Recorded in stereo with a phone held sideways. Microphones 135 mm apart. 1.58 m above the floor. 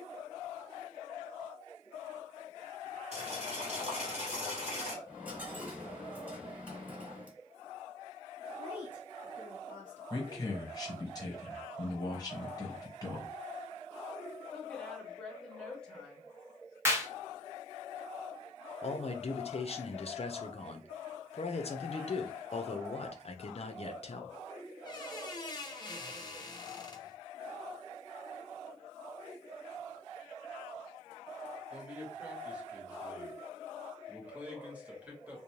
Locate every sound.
3.1 s boiling: 50° right (ahead or behind), 1.0 m
5.1 s a dropped coin: 10° right (ahead or behind), 1.8 m
8.6 s a woman speaking: 25° right (ahead or behind), 1.0 m
10.1 s a man speaking: 30° left (ahead or behind), 1.1 m
14.5 s a woman speaking: 10° left (ahead or behind), 1.0 m
16.9 s a clap: 20° right (ahead or behind), 0.7 m
18.8 s a man speaking: 50° left (ahead or behind), 0.5 m
24.8 s a squeak: 30° left (ahead or behind), 0.6 m
31.7 s a man speaking: 10° right (ahead or behind), 1.1 m